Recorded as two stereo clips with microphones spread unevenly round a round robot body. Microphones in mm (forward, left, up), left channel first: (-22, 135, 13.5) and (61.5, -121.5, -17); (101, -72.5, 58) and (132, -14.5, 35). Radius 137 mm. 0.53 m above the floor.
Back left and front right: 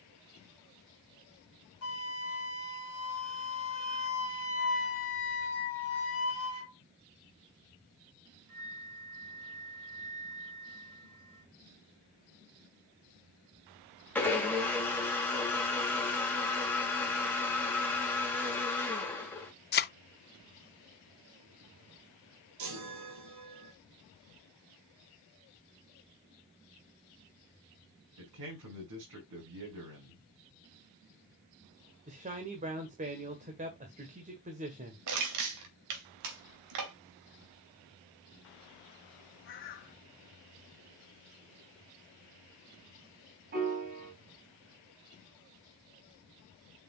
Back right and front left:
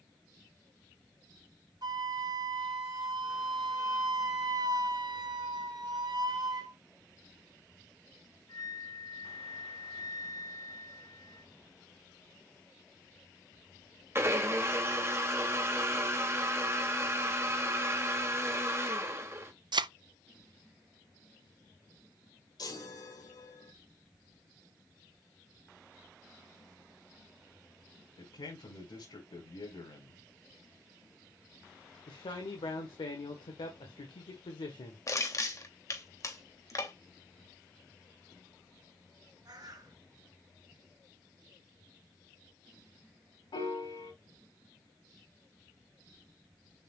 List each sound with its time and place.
1.8 s a flute: 65° left, 2 m
8.5 s a flute: 90° right, 4.5 m
14.2 s a blender: 20° left, 3 m
19.7 s a thud: 55° left, 0.5 m
22.6 s a chime: 105° right, 4 m
28.2 s a man speaking: 105° right, 4.5 m
32.1 s a man speaking: 130° right, 1.6 m
35.1 s crushing: 75° right, 3 m
39.5 s a bird: 60° left, 2.5 m
43.5 s a piano: 130° right, 4.5 m